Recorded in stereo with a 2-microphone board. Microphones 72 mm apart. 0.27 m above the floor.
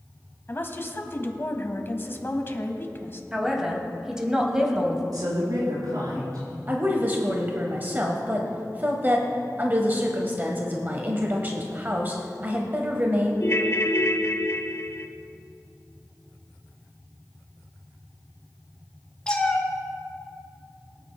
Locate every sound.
0.5 s a woman speaking: 35° left (ahead or behind), 1.2 m
3.3 s a man speaking: 10° right (ahead or behind), 1.5 m
5.1 s a woman speaking: 70° right (ahead or behind), 4 m
6.7 s a woman speaking: 30° right (ahead or behind), 1.1 m
13.4 s a ringtone: 40° left (ahead or behind), 0.8 m
19.3 s a cat meowing: 10° left (ahead or behind), 1.2 m